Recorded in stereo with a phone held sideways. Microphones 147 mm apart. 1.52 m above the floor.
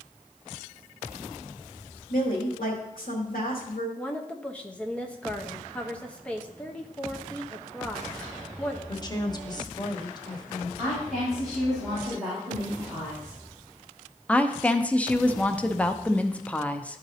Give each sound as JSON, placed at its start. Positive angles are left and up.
{"t": 2.1, "sound": "a woman speaking", "side_deg": 80, "distance_m": 2.0}
{"t": 4.0, "sound": "a woman speaking", "side_deg": 10, "distance_m": 0.9}
{"t": 8.9, "sound": "a woman speaking", "side_deg": 30, "distance_m": 0.9}
{"t": 10.8, "sound": "a woman speaking", "side_deg": 0, "distance_m": 4.0}
{"t": 14.3, "sound": "a woman speaking", "side_deg": 10, "distance_m": 0.5}